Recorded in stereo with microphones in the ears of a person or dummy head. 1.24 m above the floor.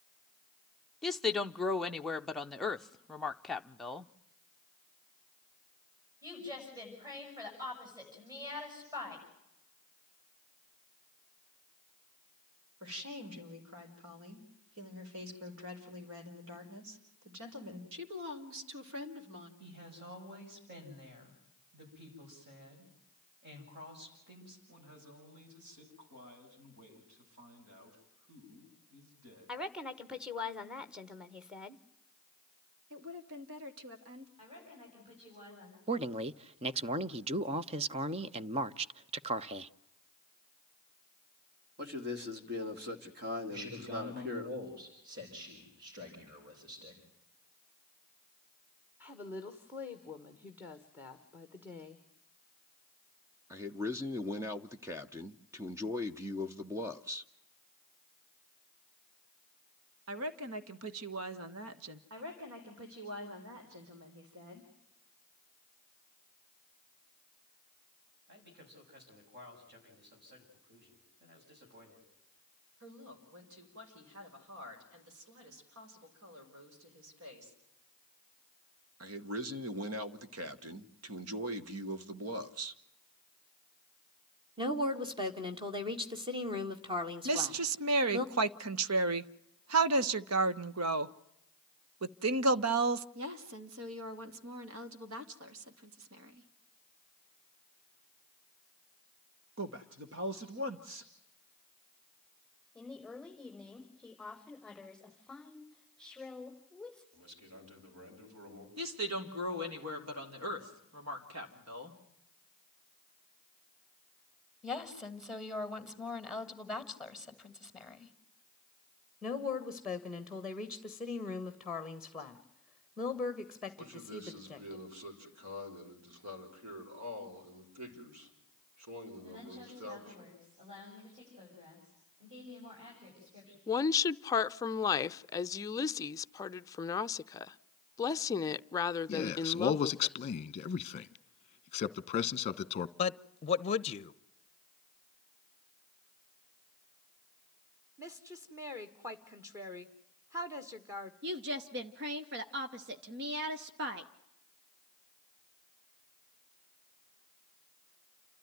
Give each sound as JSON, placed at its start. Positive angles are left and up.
{"t": 1.0, "sound": "a woman speaking", "side_deg": 0, "distance_m": 0.6}
{"t": 6.2, "sound": "a woman speaking", "side_deg": -20, "distance_m": 8.0}
{"t": 12.8, "sound": "a woman speaking", "side_deg": -80, "distance_m": 5.0}
{"t": 17.9, "sound": "a woman speaking", "side_deg": -70, "distance_m": 3.5}
{"t": 19.6, "sound": "a woman speaking", "side_deg": -60, "distance_m": 8.5}
{"t": 24.7, "sound": "a man speaking", "side_deg": -80, "distance_m": 9.0}
{"t": 29.5, "sound": "a woman speaking", "side_deg": -5, "distance_m": 1.0}
{"t": 32.9, "sound": "a woman speaking", "side_deg": -65, "distance_m": 2.0}
{"t": 34.4, "sound": "a woman speaking", "side_deg": -35, "distance_m": 7.0}
{"t": 35.9, "sound": "a man speaking", "side_deg": -30, "distance_m": 0.7}
{"t": 41.8, "sound": "a man speaking", "side_deg": -55, "distance_m": 2.0}
{"t": 43.5, "sound": "a man speaking", "side_deg": -70, "distance_m": 5.5}
{"t": 49.0, "sound": "a woman speaking", "side_deg": -10, "distance_m": 1.2}
{"t": 53.5, "sound": "a man speaking", "side_deg": -15, "distance_m": 0.6}
{"t": 60.1, "sound": "a woman speaking", "side_deg": -70, "distance_m": 1.4}
{"t": 62.1, "sound": "a woman speaking", "side_deg": -75, "distance_m": 3.5}
{"t": 68.3, "sound": "a man speaking", "side_deg": -55, "distance_m": 6.5}
{"t": 72.8, "sound": "a woman speaking", "side_deg": -75, "distance_m": 6.0}
{"t": 79.0, "sound": "a man speaking", "side_deg": -70, "distance_m": 1.0}
{"t": 84.6, "sound": "a woman speaking", "side_deg": -25, "distance_m": 1.8}
{"t": 87.2, "sound": "a woman speaking", "side_deg": -80, "distance_m": 0.8}
{"t": 93.2, "sound": "a woman speaking", "side_deg": -65, "distance_m": 2.5}
{"t": 99.6, "sound": "a man speaking", "side_deg": -65, "distance_m": 1.1}
{"t": 102.8, "sound": "a woman speaking", "side_deg": 0, "distance_m": 6.0}
{"t": 107.1, "sound": "a man speaking", "side_deg": -80, "distance_m": 9.0}
{"t": 108.8, "sound": "a woman speaking", "side_deg": -80, "distance_m": 4.0}
{"t": 114.6, "sound": "a woman speaking", "side_deg": 0, "distance_m": 2.5}
{"t": 119.2, "sound": "a woman speaking", "side_deg": -5, "distance_m": 1.6}
{"t": 123.8, "sound": "a man speaking", "side_deg": -85, "distance_m": 6.0}
{"t": 129.2, "sound": "a woman speaking", "side_deg": -35, "distance_m": 9.0}
{"t": 133.7, "sound": "a woman speaking", "side_deg": 20, "distance_m": 0.6}
{"t": 139.1, "sound": "a man speaking", "side_deg": 35, "distance_m": 1.0}
{"t": 143.0, "sound": "a man speaking", "side_deg": 35, "distance_m": 0.7}
{"t": 148.0, "sound": "a woman speaking", "side_deg": -15, "distance_m": 1.3}
{"t": 151.2, "sound": "a woman speaking", "side_deg": -50, "distance_m": 0.7}